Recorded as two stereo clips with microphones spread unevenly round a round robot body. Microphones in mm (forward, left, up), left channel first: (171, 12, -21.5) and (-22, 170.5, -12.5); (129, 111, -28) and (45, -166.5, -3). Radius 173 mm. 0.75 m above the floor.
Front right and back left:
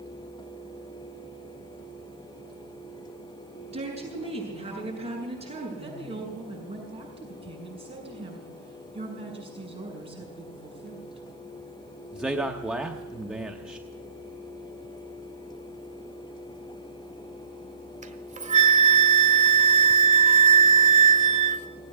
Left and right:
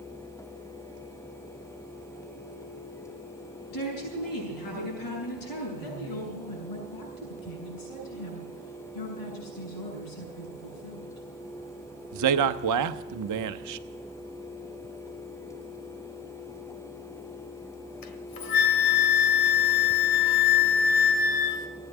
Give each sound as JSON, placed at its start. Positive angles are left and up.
{"t": 3.7, "sound": "a woman speaking", "azimuth_deg": 75, "distance_m": 7.5}
{"t": 5.8, "sound": "a woman speaking", "azimuth_deg": 75, "distance_m": 7.0}
{"t": 12.1, "sound": "a man speaking", "azimuth_deg": -130, "distance_m": 0.8}
{"t": 18.0, "sound": "a flute", "azimuth_deg": 80, "distance_m": 1.7}